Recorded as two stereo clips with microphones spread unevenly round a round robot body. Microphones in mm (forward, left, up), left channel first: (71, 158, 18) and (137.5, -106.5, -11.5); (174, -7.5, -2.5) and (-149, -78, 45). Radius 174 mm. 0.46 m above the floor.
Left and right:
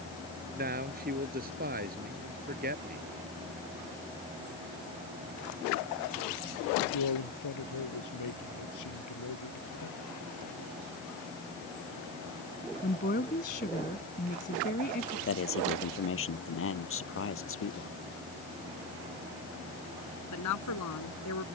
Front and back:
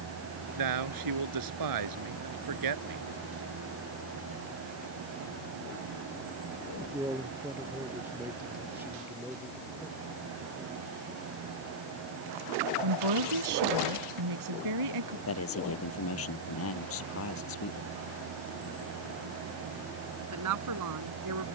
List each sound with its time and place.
0.5 s a man speaking: 140° right
6.8 s a man speaking: 110° left
12.8 s a woman speaking: 170° left
15.3 s a man speaking: 65° left
20.3 s a woman speaking: 150° left